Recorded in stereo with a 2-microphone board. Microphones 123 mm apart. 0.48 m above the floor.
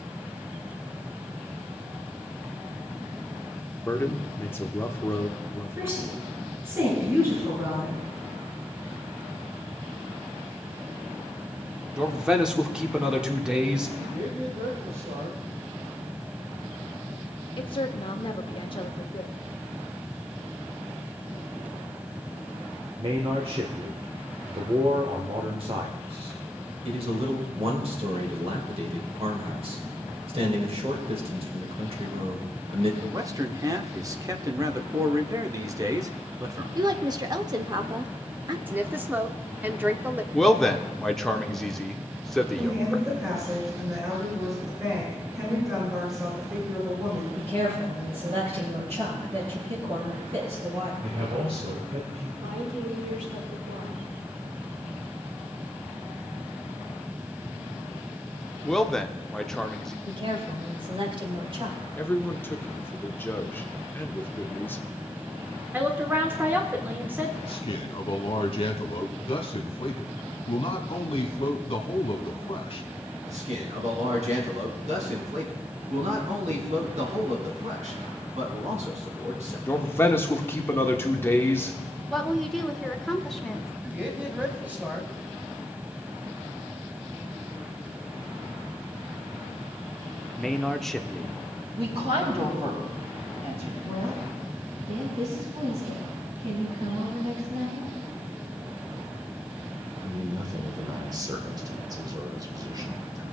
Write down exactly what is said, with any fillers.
Burden makes a rough road rougher. Say beautiful road. Your Venice will keep another two days. Maybe a day will start. It's certain I'll never be Angelica Griffin. Maynard Shipley, The War on Modern Science. It is a little one-story dilapidated farmhouse, standing a short distance from the country road amid... The western half is kept in rather poor repair these days, but from... You like Mister Elton, Papa. Sniff the smoke and drink the liquor. Well then, my charming Zizi, said the young... He entered the passage, and the outer doors of the bank. Henry Dunbar saw the figure of a woman. Be careful when selecting your chop that you pick one that fits the wire. We have also pet people. Ivy readers of the blood. Well then, my charming Zizi. Be careful when selecting your chop. Everyone took him for the judge, and with good reason. I looked around triumphantly and said, the skin of a large antelope, thus inflated, will not only float the whole of the flesh. The skin of a large antelope, thus inflated, will not only float the whole of the flesh, but will also support some... Your Venice will keep another two days. What will you do with your accomplishments? You gave me a dreadful start. Maynard Shipley. We climbed over, answered the well. Then this is Wednesday. Can you come over next night? I knew nothing of the man's circumstances or his position.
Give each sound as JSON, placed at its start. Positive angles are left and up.
{"t": 3.9, "sound": "a man speaking", "side_deg": 20, "distance_m": 0.9}
{"t": 5.8, "sound": "a woman speaking", "side_deg": -20, "distance_m": 6.5}
{"t": 12.0, "sound": "a man speaking", "side_deg": -5, "distance_m": 1.3}
{"t": 14.0, "sound": "a man speaking", "side_deg": -65, "distance_m": 1.8}
{"t": 17.6, "sound": "a woman speaking", "side_deg": 45, "distance_m": 1.0}
{"t": 23.0, "sound": "a man speaking", "side_deg": -45, "distance_m": 1.1}
{"t": 26.9, "sound": "a man speaking", "side_deg": -55, "distance_m": 2.5}
{"t": 33.0, "sound": "a man speaking", "side_deg": -30, "distance_m": 1.0}
{"t": 36.8, "sound": "a woman speaking", "side_deg": -35, "distance_m": 0.8}
{"t": 38.7, "sound": "a woman speaking", "side_deg": -15, "distance_m": 0.7}
{"t": 40.3, "sound": "a man speaking", "side_deg": 5, "distance_m": 0.8}
{"t": 42.6, "sound": "a woman speaking", "side_deg": -30, "distance_m": 5.5}
{"t": 47.4, "sound": "a woman speaking", "side_deg": -60, "distance_m": 7.0}
{"t": 51.0, "sound": "a man speaking", "side_deg": -55, "distance_m": 2.5}
{"t": 52.4, "sound": "a woman speaking", "side_deg": -80, "distance_m": 5.5}
{"t": 58.6, "sound": "a man speaking", "side_deg": 5, "distance_m": 0.7}
{"t": 60.0, "sound": "a woman speaking", "side_deg": -45, "distance_m": 2.0}
{"t": 62.0, "sound": "a man speaking", "side_deg": 15, "distance_m": 0.9}
{"t": 65.7, "sound": "a woman speaking", "side_deg": -15, "distance_m": 1.2}
{"t": 67.4, "sound": "a man speaking", "side_deg": 50, "distance_m": 1.4}
{"t": 73.3, "sound": "a man speaking", "side_deg": -70, "distance_m": 3.5}
{"t": 79.7, "sound": "a man speaking", "side_deg": 20, "distance_m": 1.3}
{"t": 82.1, "sound": "a woman speaking", "side_deg": 5, "distance_m": 0.9}
{"t": 83.8, "sound": "a man speaking", "side_deg": -10, "distance_m": 2.5}
{"t": 90.4, "sound": "a man speaking", "side_deg": 5, "distance_m": 0.7}
{"t": 91.8, "sound": "a woman speaking", "side_deg": -55, "distance_m": 6.0}
{"t": 93.8, "sound": "a woman speaking", "side_deg": -70, "distance_m": 4.0}
{"t": 100.0, "sound": "a man speaking", "side_deg": -30, "distance_m": 1.6}